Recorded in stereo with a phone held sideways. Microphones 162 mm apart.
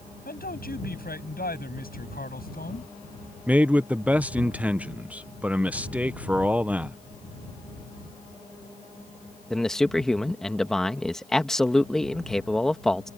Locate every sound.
0.2 s a man speaking: 80° left
3.5 s a man speaking: 10° right (ahead or behind)
9.5 s a man speaking: 5° left (ahead or behind)